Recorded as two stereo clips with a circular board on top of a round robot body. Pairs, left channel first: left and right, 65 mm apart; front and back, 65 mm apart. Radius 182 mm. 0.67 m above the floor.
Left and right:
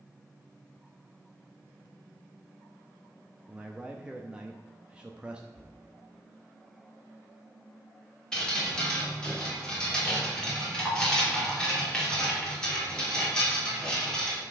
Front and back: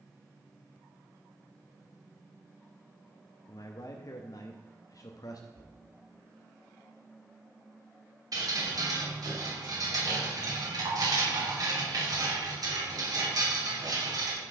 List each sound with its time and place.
3.5 s a man speaking: 20° right, 0.9 m
5.5 s a cupboard door: 175° right, 5 m
8.3 s dripping: 165° left, 3 m